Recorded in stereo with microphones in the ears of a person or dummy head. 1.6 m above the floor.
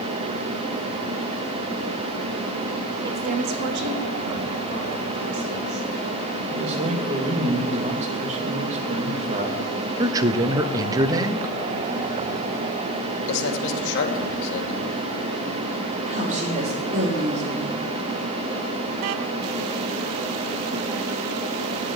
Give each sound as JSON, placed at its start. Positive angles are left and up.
{"t": 3.0, "sound": "a woman speaking", "side_deg": -25, "distance_m": 1.1}
{"t": 6.5, "sound": "a man speaking", "side_deg": -40, "distance_m": 2.0}
{"t": 10.0, "sound": "a man speaking", "side_deg": -25, "distance_m": 0.8}
{"t": 13.3, "sound": "a man speaking", "side_deg": 70, "distance_m": 2.0}
{"t": 16.1, "sound": "a woman speaking", "side_deg": -40, "distance_m": 3.5}